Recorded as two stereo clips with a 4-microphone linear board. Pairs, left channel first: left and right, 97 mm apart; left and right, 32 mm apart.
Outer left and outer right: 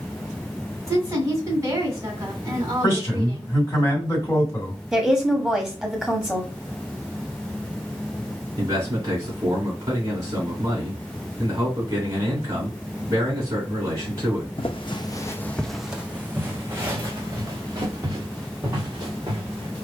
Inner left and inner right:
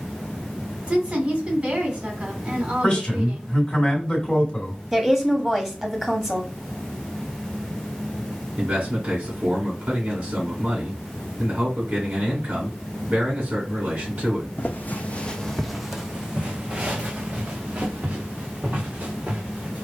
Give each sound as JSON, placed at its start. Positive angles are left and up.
{"t": 0.9, "sound": "a woman speaking", "side_deg": -30, "distance_m": 2.0}
{"t": 2.8, "sound": "a man speaking", "side_deg": 25, "distance_m": 1.9}
{"t": 4.9, "sound": "a woman speaking", "side_deg": -5, "distance_m": 1.1}
{"t": 8.6, "sound": "a man speaking", "side_deg": -35, "distance_m": 2.5}
{"t": 14.6, "sound": "footsteps", "side_deg": 70, "distance_m": 0.6}